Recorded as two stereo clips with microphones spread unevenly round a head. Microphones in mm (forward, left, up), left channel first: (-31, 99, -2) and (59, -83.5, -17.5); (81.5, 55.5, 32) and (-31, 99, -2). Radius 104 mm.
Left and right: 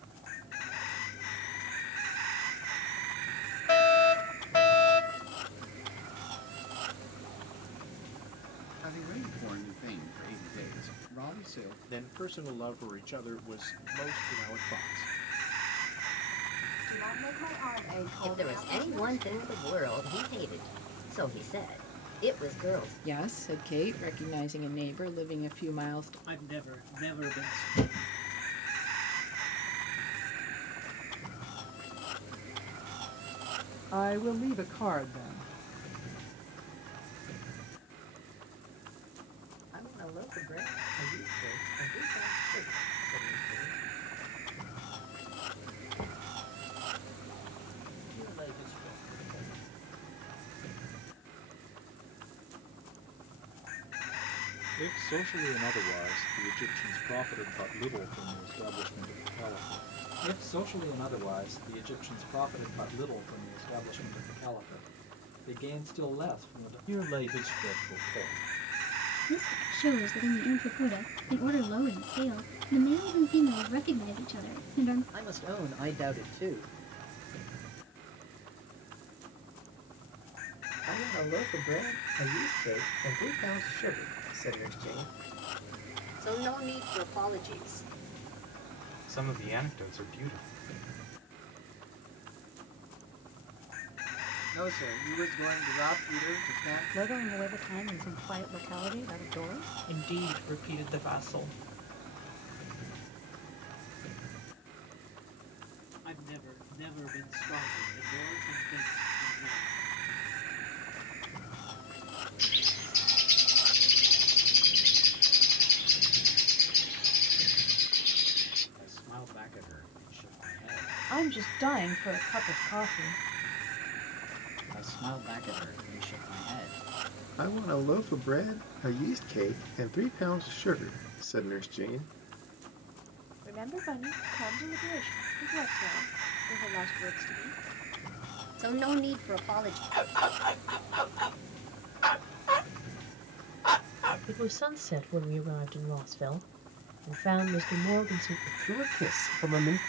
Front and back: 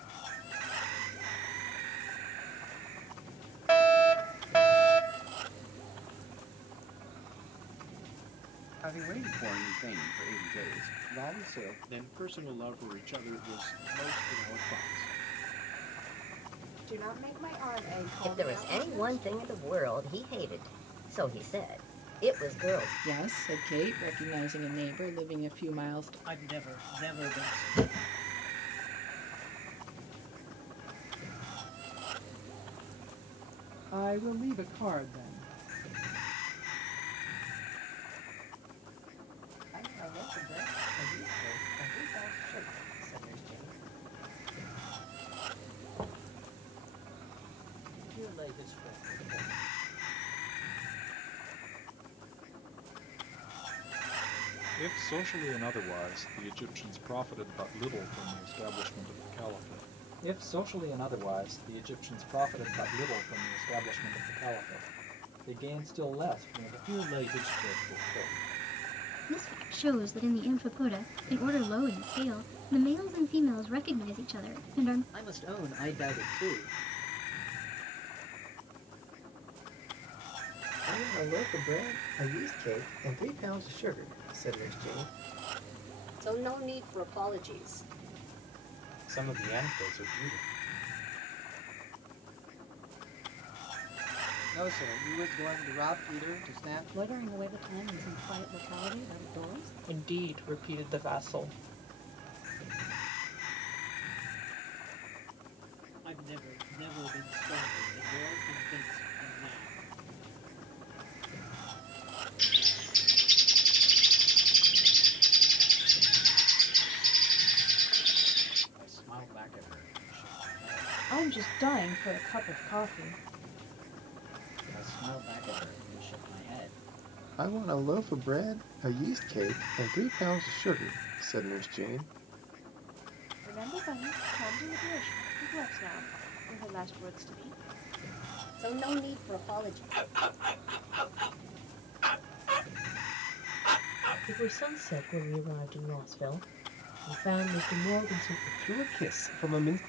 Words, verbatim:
Having reigned foreign in fame for eighty days, Raleigh sailed, then personal love for each other was most in our thoughts. Do not make my art a If there was any one thing in the world he hated, so he said, it was girls. Yes, said Kate, recognizing a neighbor living a few miles. I've never, never been... I will leave a card, then. I got a loaf of bread, a yeast cake, a week off sugar, said Miss Jenny. Here lay his friend before me. If socially and otherwise the Egyptians profited but little from the establishment of the Caliphate, if socially and otherwise the Egyptians profited but little from the establishment of the Caliphate, they gained still less from the... Here lay his dreadful code. This fact shows that in the amphipoda, in order low in the scale, the males and females recognize each other and are... I must own I doubt it too. I got a loaf of bread, a yeast cake, and three pounds of sugar, said Nurse Jane. So no need for apologies. Some of the anecdotes are beautiful. No, sir. You was going to rob Peter to stand... Loitering away the time in some quiet locality out of doors? Indeed, repeated the vassal. I've never, never been stronger and more convinced than now. I smiled back at her and shook my head. I'm just dying for a cup of coffee. I smiled back at her and shook my head. I want a loaf of bread, a yeast cake, and three pounds of sugar, said Nurse Jane. Remember, Bunny, calm deliberation, and less now, were her last words to me. So no need for apology. It was sunset when we arrived in Rossville, and found Mister Morganson... Threw a kiss from a min...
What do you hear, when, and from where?
3.7 s a fire alarm: 95° left, 1.6 m
8.8 s a man speaking: 90° left, 1.2 m
11.9 s a man speaking: 170° right, 0.8 m
16.9 s a woman speaking: 125° left, 1.9 m
18.2 s a woman speaking: 85° left, 0.9 m
23.0 s a woman speaking: 170° left, 0.8 m
26.3 s a man speaking: 95° left, 1.5 m
27.8 s a whoosh: 75° left, 1.5 m
33.9 s a woman speaking: 160° right, 0.5 m
39.7 s a man speaking: 150° left, 2.5 m
46.0 s knocking: 100° left, 1.3 m
48.1 s a man speaking: 110° left, 1.4 m
54.8 s a man speaking: 125° left, 0.6 m
60.2 s a man speaking: 125° left, 1.3 m
66.9 s a man speaking: 175° right, 1.2 m
69.3 s a woman speaking: 80° left, 1.4 m
75.1 s a man speaking: 125° right, 0.6 m
80.9 s a man speaking: 160° left, 2 m
86.2 s a woman speaking: 145° left, 2.5 m
89.1 s a man speaking: 145° left, 2.5 m
94.5 s a man speaking: 135° left, 0.9 m
96.9 s a woman speaking: 160° right, 0.6 m
99.9 s a woman speaking: 110° left, 1.8 m
106.0 s a man speaking: 155° left, 2.5 m
112.4 s a bird: 75° left, 1.4 m
118.8 s a man speaking: 150° left, 2.5 m
121.1 s a woman speaking: 25° left, 0.7 m
124.7 s a man speaking: 155° right, 1.1 m
127.4 s a man speaking: 135° left, 0.8 m
133.4 s a woman speaking: 155° right, 0.6 m
138.6 s a woman speaking: 100° right, 0.6 m
139.9 s a dog barking: straight behind, 1.1 m
144.3 s a woman speaking: 45° right, 0.7 m
148.5 s a man speaking: 5° right, 0.7 m